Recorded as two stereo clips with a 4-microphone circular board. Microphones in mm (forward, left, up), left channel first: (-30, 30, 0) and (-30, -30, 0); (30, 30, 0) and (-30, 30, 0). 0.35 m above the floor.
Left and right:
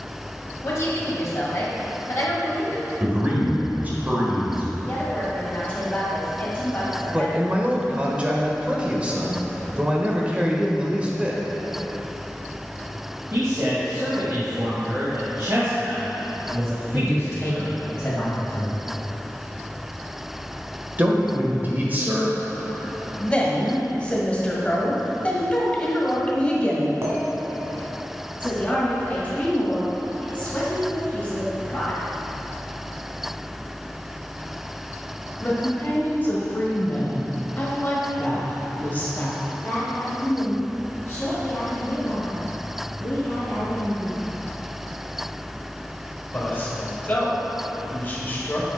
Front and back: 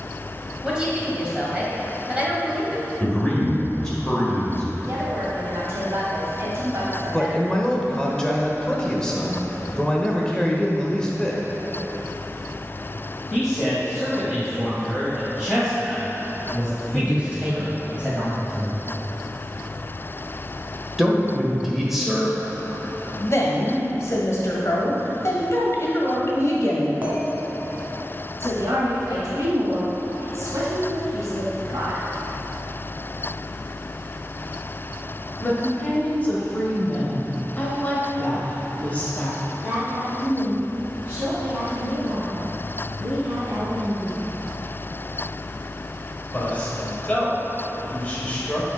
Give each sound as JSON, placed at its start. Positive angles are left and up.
{"t": 0.6, "sound": "a woman speaking", "azimuth_deg": 110, "distance_m": 1.4}
{"t": 3.0, "sound": "a man speaking", "azimuth_deg": -70, "distance_m": 1.6}
{"t": 4.8, "sound": "a woman speaking", "azimuth_deg": 145, "distance_m": 1.9}
{"t": 7.1, "sound": "a man speaking", "azimuth_deg": -65, "distance_m": 0.9}
{"t": 13.3, "sound": "a man speaking", "azimuth_deg": -105, "distance_m": 1.9}
{"t": 16.9, "sound": "a man speaking", "azimuth_deg": 115, "distance_m": 2.0}
{"t": 21.0, "sound": "a man speaking", "azimuth_deg": -100, "distance_m": 1.4}
{"t": 23.2, "sound": "a woman speaking", "azimuth_deg": 25, "distance_m": 1.5}
{"t": 27.0, "sound": "a clink", "azimuth_deg": -125, "distance_m": 1.3}
{"t": 28.4, "sound": "a woman speaking", "azimuth_deg": 145, "distance_m": 1.9}
{"t": 35.4, "sound": "a woman speaking", "azimuth_deg": 50, "distance_m": 1.5}
{"t": 39.6, "sound": "a woman speaking", "azimuth_deg": 120, "distance_m": 2.0}
{"t": 46.3, "sound": "a man speaking", "azimuth_deg": 55, "distance_m": 1.5}